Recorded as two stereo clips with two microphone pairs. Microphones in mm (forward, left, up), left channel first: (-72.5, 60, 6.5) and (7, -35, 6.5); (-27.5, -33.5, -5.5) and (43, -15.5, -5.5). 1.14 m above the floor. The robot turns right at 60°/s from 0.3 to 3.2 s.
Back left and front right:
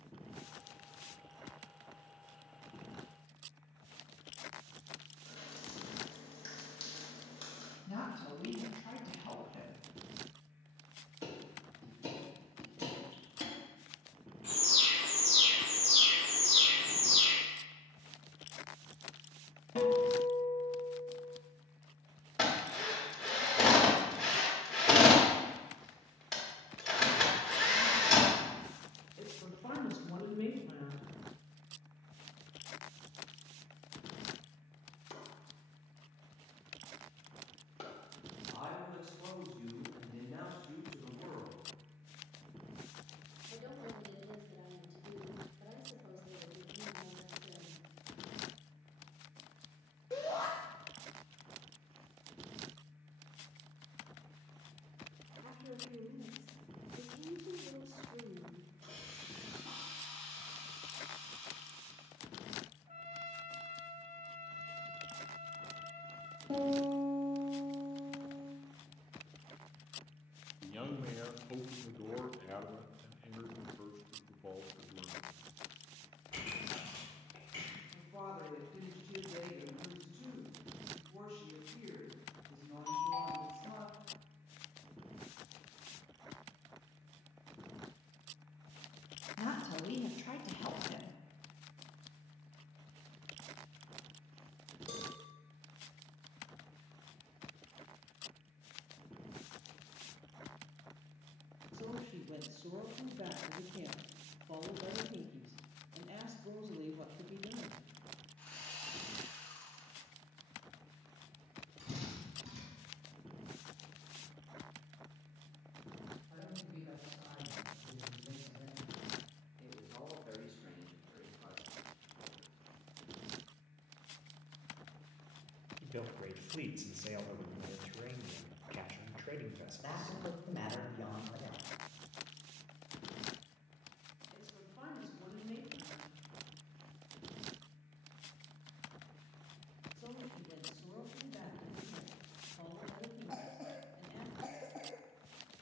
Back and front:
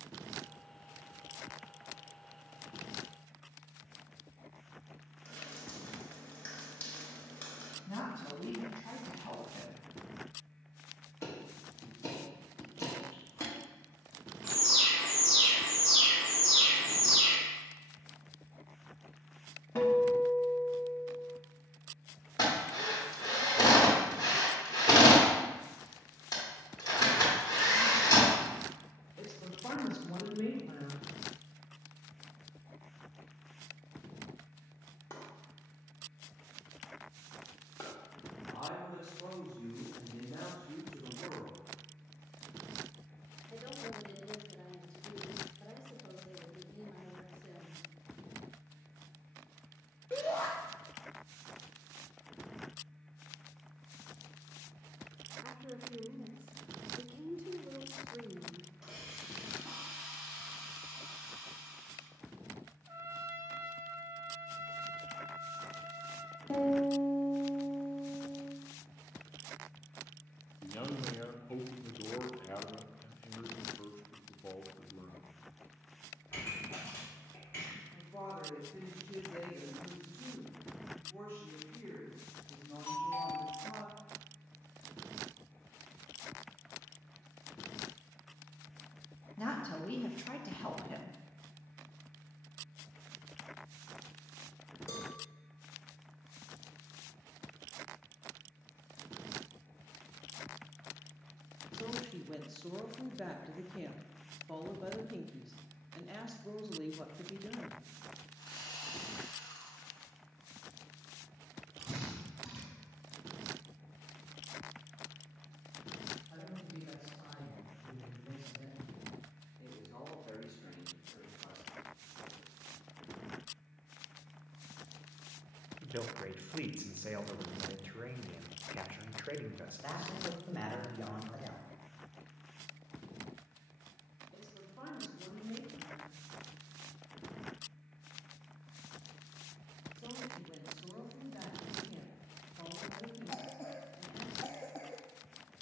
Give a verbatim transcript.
Not until we even tried to help him. It's for fun this morning, Maitland. I will expose you and denounce you to the world. I don't know what it is that I am to do, but I suppose they will give me my lesson. After a few minutes, they came to a little stream. The young man opened the door of adamant and entered the first of the vaulted rooms. Her father had finished his egg and hers too, before she appeared, as nonchalant as Puck. Not until we have tried to help him. So she went sorrowfully back to the camp, followed by the Pinkies, and asked Rosalie what could be done. I don't want to be that spy man who didn't convince him anything. It was all very strange and very puzzling, Walter. He built great fleets and sailed over the Mediterranean, capturing trading vessels. That will put the matter beyond a doubt. It's for fun this morning, Maitland. So she went sorrowfully back to the camp, followed by the Pinkies, and asked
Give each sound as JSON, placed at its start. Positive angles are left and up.
{"t": 5.2, "sound": "dripping", "azimuth_deg": 145, "distance_m": 1.1}
{"t": 7.9, "sound": "a woman speaking", "azimuth_deg": 140, "distance_m": 1.7}
{"t": 11.2, "sound": "ticking", "azimuth_deg": -115, "distance_m": 1.5}
{"t": 14.4, "sound": "an alarm", "azimuth_deg": -80, "distance_m": 3.5}
{"t": 19.8, "sound": "a guitar", "azimuth_deg": 140, "distance_m": 1.1}
{"t": 22.4, "sound": "a drill", "azimuth_deg": -145, "distance_m": 1.9}
{"t": 29.2, "sound": "a woman speaking", "azimuth_deg": 165, "distance_m": 1.4}
{"t": 35.1, "sound": "chopping", "azimuth_deg": 145, "distance_m": 1.4}
{"t": 38.5, "sound": "a man speaking", "azimuth_deg": -135, "distance_m": 1.9}
{"t": 43.5, "sound": "a woman speaking", "azimuth_deg": -90, "distance_m": 1.5}
{"t": 50.1, "sound": "a shout", "azimuth_deg": 155, "distance_m": 0.8}
{"t": 55.4, "sound": "a woman speaking", "azimuth_deg": -50, "distance_m": 0.6}
{"t": 58.8, "sound": "a hiss", "azimuth_deg": -70, "distance_m": 3.0}
{"t": 62.9, "sound": "a trumpet", "azimuth_deg": -40, "distance_m": 0.5}
{"t": 66.5, "sound": "a piano", "azimuth_deg": -100, "distance_m": 1.2}
{"t": 70.6, "sound": "a man speaking", "azimuth_deg": -140, "distance_m": 0.6}
{"t": 76.3, "sound": "a pop", "azimuth_deg": -105, "distance_m": 3.0}
{"t": 77.9, "sound": "a woman speaking", "azimuth_deg": -110, "distance_m": 2.5}
{"t": 82.9, "sound": "a doorbell", "azimuth_deg": 180, "distance_m": 1.4}
{"t": 89.4, "sound": "a woman speaking", "azimuth_deg": 125, "distance_m": 0.7}
{"t": 94.9, "sound": "a cowbell", "azimuth_deg": 145, "distance_m": 1.6}
{"t": 101.7, "sound": "a woman speaking", "azimuth_deg": -75, "distance_m": 0.5}
{"t": 108.4, "sound": "sawing", "azimuth_deg": -155, "distance_m": 1.1}
{"t": 111.8, "sound": "a drill", "azimuth_deg": -75, "distance_m": 3.5}
{"t": 116.3, "sound": "a man speaking", "azimuth_deg": -115, "distance_m": 3.0}
{"t": 119.6, "sound": "a man speaking", "azimuth_deg": -135, "distance_m": 1.8}
{"t": 125.8, "sound": "a man speaking", "azimuth_deg": -55, "distance_m": 0.6}
{"t": 129.8, "sound": "a man speaking", "azimuth_deg": 115, "distance_m": 1.3}
{"t": 134.3, "sound": "a woman speaking", "azimuth_deg": -135, "distance_m": 2.0}
{"t": 139.9, "sound": "a woman speaking", "azimuth_deg": 155, "distance_m": 1.5}
{"t": 143.3, "sound": "a cough", "azimuth_deg": -135, "distance_m": 0.6}